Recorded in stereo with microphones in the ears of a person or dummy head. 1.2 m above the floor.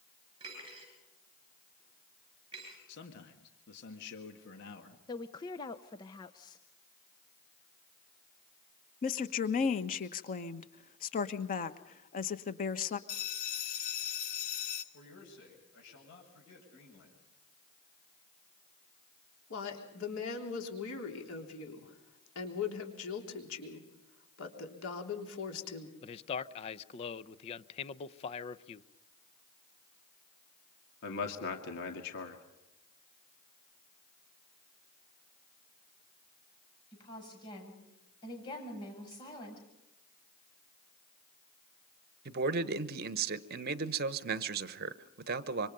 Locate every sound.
0.4 s cutlery clinking: 25° right (ahead or behind), 9.5 m
2.9 s a man speaking: 60° left (ahead or behind), 1.9 m
5.1 s a woman speaking: 20° left (ahead or behind), 0.7 m
9.0 s a woman speaking: 40° left (ahead or behind), 1.2 m
13.1 s a bell: 50° left (ahead or behind), 1.3 m
14.9 s a man speaking: 80° left, 6.5 m
19.5 s a woman speaking: 75° left (ahead or behind), 4 m
26.0 s a man speaking: 30° left (ahead or behind), 0.7 m
31.0 s a man speaking: 65° left (ahead or behind), 2.5 m
36.9 s a woman speaking: 25° left (ahead or behind), 8.5 m
42.2 s a man speaking: 55° right (ahead or behind), 1.1 m